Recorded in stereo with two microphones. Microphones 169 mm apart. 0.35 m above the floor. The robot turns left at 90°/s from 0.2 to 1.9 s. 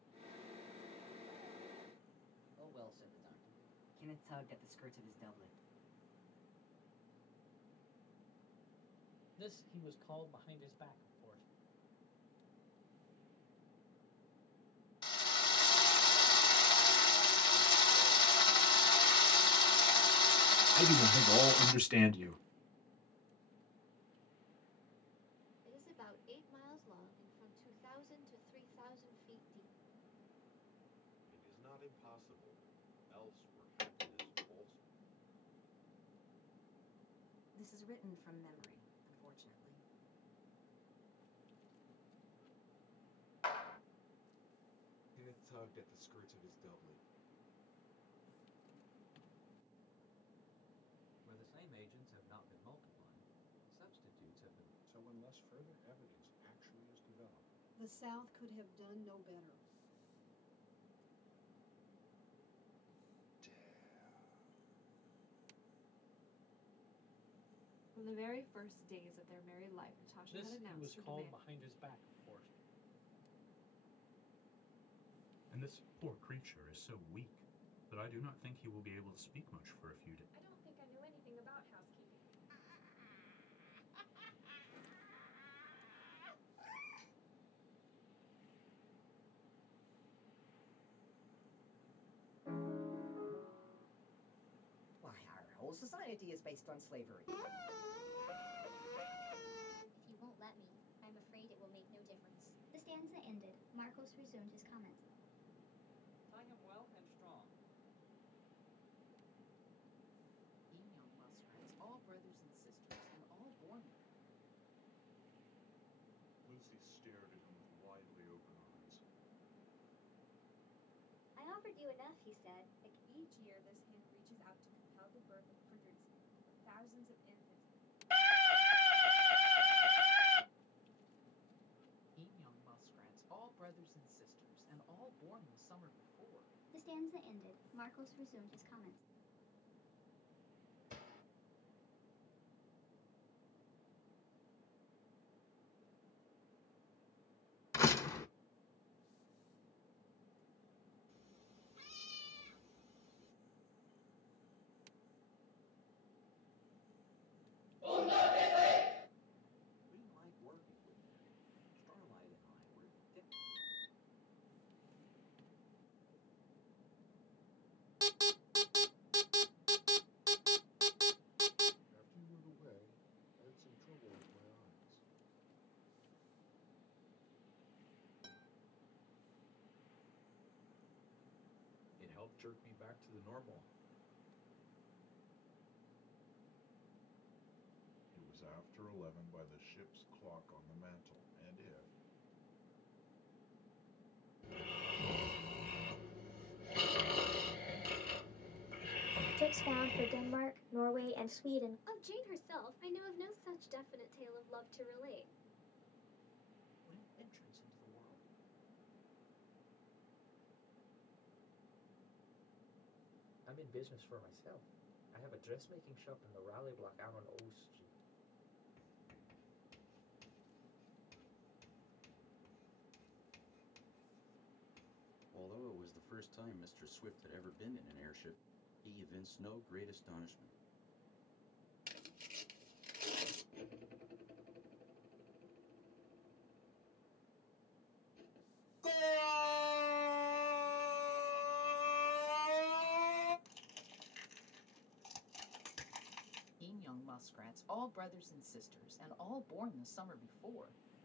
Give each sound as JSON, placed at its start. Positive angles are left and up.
{"t": 2.6, "sound": "a man speaking", "side_deg": -25, "distance_m": 1.5}
{"t": 4.0, "sound": "a man speaking", "side_deg": -15, "distance_m": 1.7}
{"t": 9.4, "sound": "a man speaking", "side_deg": 25, "distance_m": 0.9}
{"t": 15.0, "sound": "a drill", "side_deg": 30, "distance_m": 0.8}
{"t": 20.7, "sound": "a man speaking", "side_deg": -5, "distance_m": 1.3}
{"t": 25.6, "sound": "a woman speaking", "side_deg": 5, "distance_m": 1.2}
{"t": 31.3, "sound": "a man speaking", "side_deg": -5, "distance_m": 1.7}
{"t": 33.8, "sound": "tapping", "side_deg": -35, "distance_m": 1.8}
{"t": 37.5, "sound": "a woman speaking", "side_deg": 20, "distance_m": 1.5}
{"t": 43.4, "sound": "a clap", "side_deg": 30, "distance_m": 0.8}
{"t": 45.2, "sound": "a man speaking", "side_deg": 25, "distance_m": 1.8}
{"t": 51.2, "sound": "a man speaking", "side_deg": -20, "distance_m": 1.3}
{"t": 54.9, "sound": "a man speaking", "side_deg": -25, "distance_m": 1.0}
{"t": 57.8, "sound": "a woman speaking", "side_deg": -30, "distance_m": 1.0}
{"t": 63.4, "sound": "whispering", "side_deg": 5, "distance_m": 0.9}
{"t": 68.0, "sound": "a woman speaking", "side_deg": 10, "distance_m": 1.2}
{"t": 70.3, "sound": "a man speaking", "side_deg": 0, "distance_m": 1.2}
{"t": 75.5, "sound": "a man speaking", "side_deg": -5, "distance_m": 1.4}
{"t": 80.3, "sound": "a woman speaking", "side_deg": -35, "distance_m": 1.5}
{"t": 82.5, "sound": "laughter", "side_deg": -20, "distance_m": 1.5}
{"t": 86.6, "sound": "a cat meowing", "side_deg": 50, "distance_m": 1.0}
{"t": 92.5, "sound": "a piano", "side_deg": -20, "distance_m": 1.1}
{"t": 95.0, "sound": "a man speaking", "side_deg": 10, "distance_m": 0.9}
{"t": 97.3, "sound": "a squeak", "side_deg": 20, "distance_m": 0.9}
{"t": 99.9, "sound": "a woman speaking", "side_deg": 20, "distance_m": 0.9}
{"t": 102.7, "sound": "a woman speaking", "side_deg": -50, "distance_m": 1.4}
{"t": 106.3, "sound": "a man speaking", "side_deg": -10, "distance_m": 1.8}
{"t": 110.7, "sound": "a woman speaking", "side_deg": -20, "distance_m": 0.9}
{"t": 112.9, "sound": "a gunshot", "side_deg": -65, "distance_m": 0.8}
{"t": 116.5, "sound": "a man speaking", "side_deg": -20, "distance_m": 1.1}
{"t": 121.4, "sound": "a woman speaking", "side_deg": 15, "distance_m": 1.4}
{"t": 123.1, "sound": "a woman speaking", "side_deg": -25, "distance_m": 1.9}
{"t": 128.1, "sound": "a scream", "side_deg": -10, "distance_m": 1.7}
{"t": 132.2, "sound": "a woman speaking", "side_deg": -10, "distance_m": 0.9}
{"t": 136.7, "sound": "a woman speaking", "side_deg": 20, "distance_m": 1.3}
{"t": 140.9, "sound": "a gunshot", "side_deg": -50, "distance_m": 1.3}
{"t": 147.7, "sound": "a door slam", "side_deg": 20, "distance_m": 0.5}
{"t": 151.1, "sound": "a cat meowing", "side_deg": -40, "distance_m": 0.7}
{"t": 157.8, "sound": "a shout", "side_deg": -45, "distance_m": 1.8}
{"t": 159.9, "sound": "a man speaking", "side_deg": 20, "distance_m": 1.5}
{"t": 163.3, "sound": "an alarm", "side_deg": 30, "distance_m": 1.8}
{"t": 168.0, "sound": "an alarm", "side_deg": -20, "distance_m": 0.6}
{"t": 171.9, "sound": "a man speaking", "side_deg": 15, "distance_m": 0.8}
{"t": 178.2, "sound": "a guitar", "side_deg": -25, "distance_m": 0.9}
{"t": 182.0, "sound": "a man speaking", "side_deg": 5, "distance_m": 0.9}
{"t": 188.1, "sound": "a man speaking", "side_deg": 15, "distance_m": 1.1}
{"t": 194.4, "sound": "snoring", "side_deg": -60, "distance_m": 1.4}
{"t": 199.4, "sound": "a woman speaking", "side_deg": -15, "distance_m": 1.3}
{"t": 201.9, "sound": "a woman speaking", "side_deg": 15, "distance_m": 0.9}
{"t": 206.9, "sound": "a man speaking", "side_deg": 20, "distance_m": 1.2}
{"t": 213.5, "sound": "a man speaking", "side_deg": -25, "distance_m": 1.3}
{"t": 218.8, "sound": "writing", "side_deg": -20, "distance_m": 2.0}
{"t": 225.3, "sound": "a man speaking", "side_deg": 20, "distance_m": 1.0}
{"t": 231.9, "sound": "tearing paper", "side_deg": -55, "distance_m": 0.7}
{"t": 233.5, "sound": "cutlery clinking", "side_deg": -65, "distance_m": 1.1}
{"t": 238.8, "sound": "a shout", "side_deg": 25, "distance_m": 1.1}
{"t": 243.4, "sound": "crushing", "side_deg": 0, "distance_m": 1.5}
{"t": 246.6, "sound": "a woman speaking", "side_deg": 10, "distance_m": 0.9}